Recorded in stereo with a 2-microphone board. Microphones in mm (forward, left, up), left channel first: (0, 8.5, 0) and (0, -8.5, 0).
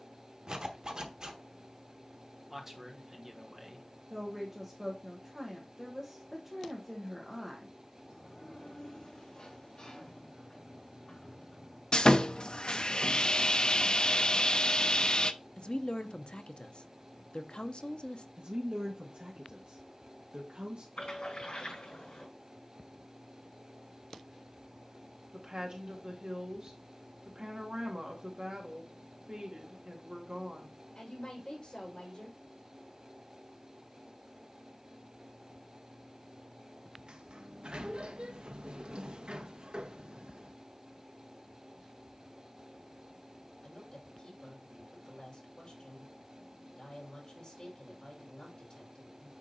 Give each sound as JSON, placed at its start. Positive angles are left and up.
{"t": 0.5, "sound": "a zipper", "side_deg": -45, "distance_m": 1.1}
{"t": 2.5, "sound": "a man speaking", "side_deg": -20, "distance_m": 1.3}
{"t": 4.1, "sound": "a woman speaking", "side_deg": -5, "distance_m": 1.2}
{"t": 8.0, "sound": "a sliding door", "side_deg": 55, "distance_m": 1.8}
{"t": 11.9, "sound": "sawing", "side_deg": 55, "distance_m": 0.5}
{"t": 15.6, "sound": "a woman speaking", "side_deg": 65, "distance_m": 0.7}
{"t": 18.4, "sound": "a woman speaking", "side_deg": -80, "distance_m": 1.5}
{"t": 21.0, "sound": "a splash", "side_deg": 65, "distance_m": 4.5}
{"t": 25.3, "sound": "a woman speaking", "side_deg": -40, "distance_m": 2.0}
{"t": 30.9, "sound": "a woman speaking", "side_deg": 50, "distance_m": 4.5}
{"t": 37.1, "sound": "a sliding door", "side_deg": -70, "distance_m": 0.7}
{"t": 43.6, "sound": "a woman speaking", "side_deg": 45, "distance_m": 5.0}